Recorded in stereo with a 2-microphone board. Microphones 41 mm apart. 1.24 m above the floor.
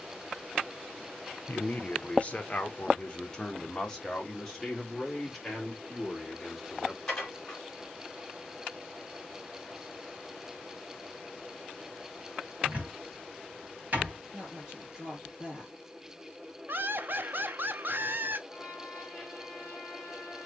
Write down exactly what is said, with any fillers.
He immediately set out on his return to Moscow in a state of rage and fury against the rebels. Not much of a drop of that.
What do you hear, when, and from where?
1.5 s a man speaking: 50° left (ahead or behind), 0.9 m; by 7.0 s 5° left (ahead or behind), 3.5 m
7.1 s dishes clattering: 15° left (ahead or behind), 3 m
12.6 s a cupboard door: 40° right (ahead or behind), 2.5 m
14.3 s a woman speaking: 10° right (ahead or behind), 2 m
16.7 s laughter: 50° right (ahead or behind), 0.7 m
18.5 s a violin: 5° left (ahead or behind), 2.5 m